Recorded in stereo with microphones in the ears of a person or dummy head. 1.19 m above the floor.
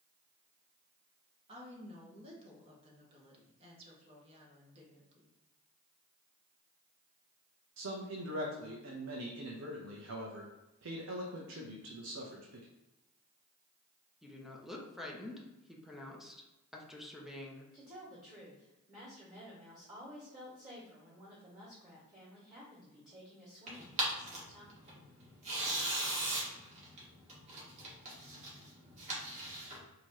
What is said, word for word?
I know little of the nobility, answered Floriano indignantly. Some indirectly, and many inadvertently, however, paid eloquent tribute to the suffrage picket. You do not look frightened, he pronounced, after surveying. To tell the truth, Master Meadow Mouse always felt safer when one of the muskrat family happened to be taking a swing at the same time.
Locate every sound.
1.5 s a woman speaking: 35° right (ahead or behind), 1.8 m
7.8 s a man speaking: 70° right (ahead or behind), 0.8 m
14.2 s a woman speaking: centre (ahead or behind), 0.7 m
17.7 s a woman speaking: 15° right (ahead or behind), 1.7 m
23.7 s tearing paper: 40° right (ahead or behind), 1.5 m